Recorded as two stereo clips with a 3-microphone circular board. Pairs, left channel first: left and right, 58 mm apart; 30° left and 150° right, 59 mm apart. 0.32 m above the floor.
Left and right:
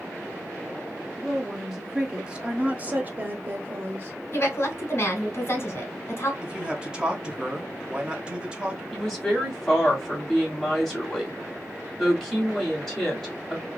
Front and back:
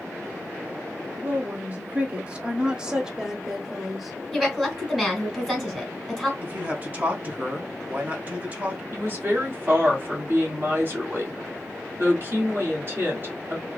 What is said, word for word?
Glowworms and crickets are not such bad bedfellows. He recollected the man who presented it, a top. If you have to talk to her, why not do the talking? He was very far from being miserly, though keenly intent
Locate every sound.
1.2 s a woman speaking: 170° left, 1.2 m; by 4.2 s 60° right, 1.5 m
4.3 s a woman speaking: 125° left, 2.5 m
6.4 s a man speaking: 145° right, 1.3 m
8.9 s a woman speaking: 170° left, 2.5 m